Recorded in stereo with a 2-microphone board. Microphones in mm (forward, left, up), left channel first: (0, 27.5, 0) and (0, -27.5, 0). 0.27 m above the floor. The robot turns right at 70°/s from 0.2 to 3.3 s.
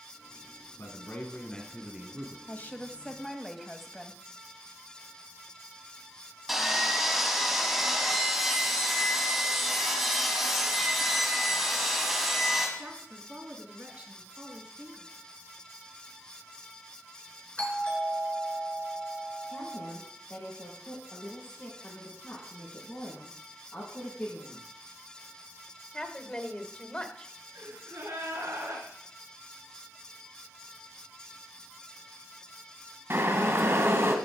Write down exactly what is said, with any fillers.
by the bravery and activity of Rupert. I should have said my late husband. Jasper followed the direction of Polly's finger. Catherine, that is, I'll put a little stick under the pot to make it boil. I'll put a bigger one. Half as many is too much.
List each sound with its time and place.
0.8 s a man speaking: 105° left, 2 m; by 2.4 s 145° right, 2 m
2.5 s a woman speaking: 110° left, 1.2 m; by 4.2 s 170° left, 1.2 m
6.5 s sawing: centre (ahead or behind), 2.5 m
12.8 s a woman speaking: 20° right (ahead or behind), 3 m
17.6 s a doorbell: 30° left (ahead or behind), 4 m
19.5 s a woman speaking: 40° left (ahead or behind), 5.5 m
25.9 s a woman speaking: 25° left (ahead or behind), 1.0 m
27.5 s a gasp: 70° right (ahead or behind), 3.5 m
33.1 s boiling: 50° right (ahead or behind), 1.9 m